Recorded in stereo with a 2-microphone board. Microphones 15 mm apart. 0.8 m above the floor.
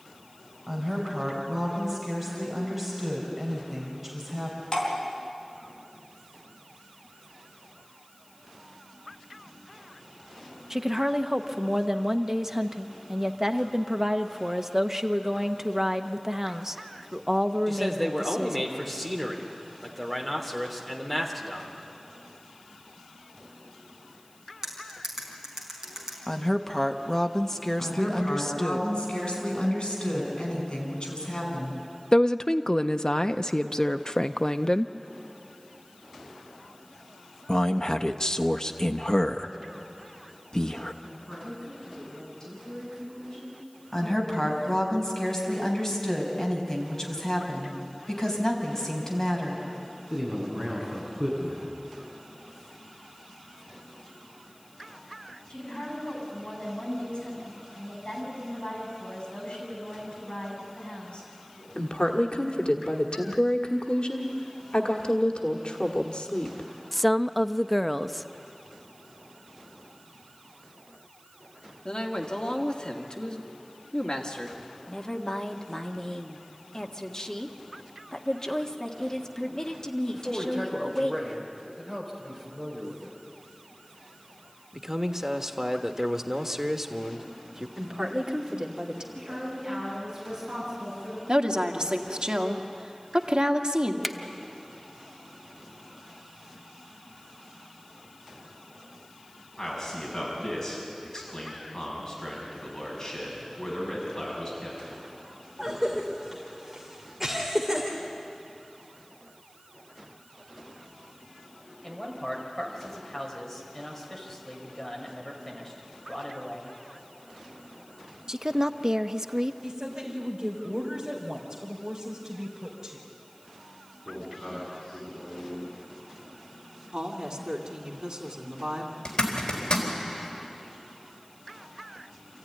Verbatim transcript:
On her part, Robin scarcely understood anything which was happening. She could hardly hope for more than one day's hunting, and yet that had been provided for as though she were going to ride with the hounds through all the remainder of the season. She says they were only made for scenery, like the rhinoceros and the mastodon. On her part, Robin scarcely understood, Robin scarcely understood anything which was happening. There was a twinkle in his eye as he observed Frank Langdon. Crime had its source in her. Be her. On her part, Robin scarcely understood anything which was happening, because nothing seemed to matter. Sitting on the ground for equipment. She could hardly hope for more than one day's hunting, and yet that had been provided for as though she were going to ride with the hounds. And partly comforted by the temporary conclusion, I got a little troubled sleep. Some of the girls. Then I went along with him to his new master. Never mind my name, answered she, but rejoice that it is permitted to me to show you a way. It helps to be familiar with it. Becoming satisfied that there was no serious wound, you and partly comforted by the t- No desire to sleep with Jill. What could Alex see in? I'll see about this, exclaimed Tom, striding to the large shed where the red cloud was kept. In one part, carcasses of houses, inauspiciously begun and never finished, rotted away. She could not bear his grief. He said that he would give orders at once for the horses to be put to. Paul has thirteen epistles in the Bible.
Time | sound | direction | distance
0.7 | a woman speaking | 10° right (ahead or behind) | 5 m
4.7 | dripping | 55° left (ahead or behind) | 4.5 m
10.7 | a woman speaking | 25° right (ahead or behind) | 0.9 m
17.7 | a man speaking | 5° left (ahead or behind) | 3 m
24.6 | cutlery clinking | 20° right (ahead or behind) | 5 m
26.3 | a woman speaking | 25° left (ahead or behind) | 1.1 m
27.8 | a woman speaking | 70° left (ahead or behind) | 6 m
32.1 | a woman speaking | 45° left (ahead or behind) | 0.5 m
37.5 | a man speaking | 40° left (ahead or behind) | 0.7 m
41.0 | a woman speaking | 35° left (ahead or behind) | 9.5 m
43.9 | a woman speaking | 30° left (ahead or behind) | 4.5 m
50.1 | a man speaking | centre (ahead or behind) | 10 m
55.5 | a woman speaking | 75° left (ahead or behind) | 8 m
61.8 | a woman speaking | 75° left (ahead or behind) | 1.5 m
66.9 | a woman speaking | centre (ahead or behind) | 0.5 m
71.8 | a man speaking | 55° left (ahead or behind) | 1.9 m
74.9 | a woman speaking | 40° left (ahead or behind) | 1.6 m
80.1 | a man speaking | 10° left (ahead or behind) | 4 m
84.7 | a man speaking | 30° right (ahead or behind) | 1.3 m
87.8 | a woman speaking | 50° right (ahead or behind) | 2.5 m
89.2 | a woman speaking | 15° right (ahead or behind) | 7.5 m
91.3 | a woman speaking | 65° right (ahead or behind) | 1.7 m
94.0 | a finger snap | 5° right (ahead or behind) | 0.8 m
99.6 | a man speaking | 30° left (ahead or behind) | 6 m
105.6 | a cough | 10° right (ahead or behind) | 2.5 m
111.8 | a man speaking | 20° left (ahead or behind) | 4.5 m
118.3 | a woman speaking | 35° right (ahead or behind) | 0.6 m
119.6 | a woman speaking | 30° right (ahead or behind) | 3 m
124.0 | a man speaking | 60° left (ahead or behind) | 8.5 m
126.9 | a woman speaking | 75° right (ahead or behind) | 2.5 m
129.1 | a zipper | 55° left (ahead or behind) | 4 m